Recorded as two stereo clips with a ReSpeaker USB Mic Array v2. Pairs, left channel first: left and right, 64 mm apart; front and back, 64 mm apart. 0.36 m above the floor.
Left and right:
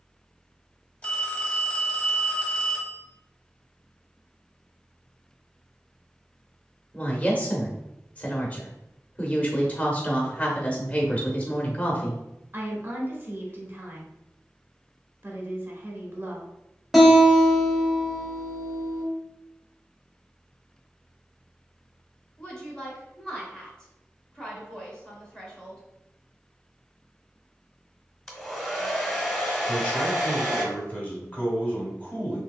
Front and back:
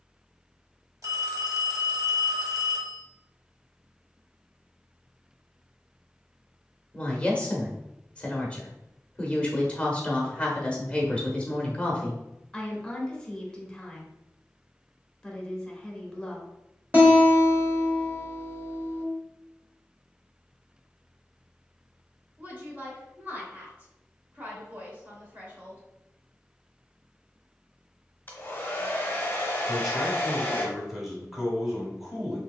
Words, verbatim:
"Why, yes, sir," said Archer, who usually tossed off half a dozen papers with his morning coffee. "I am undeceived in time, but it is a heavy blow." "Would you like my hat?" cried a voice on the threshold. The track will err if there's a cause on cooling.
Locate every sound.
1.0 s a phone ringing: 160° left, 1.0 m
6.9 s a woman speaking: 50° left, 0.9 m
12.5 s a woman speaking: 70° right, 1.2 m
16.9 s a guitar: straight behind, 1.5 m
22.4 s a woman speaking: 155° left, 1.4 m
28.3 s a hair dryer: 20° left, 1.3 m
29.6 s a man speaking: 95° left, 1.3 m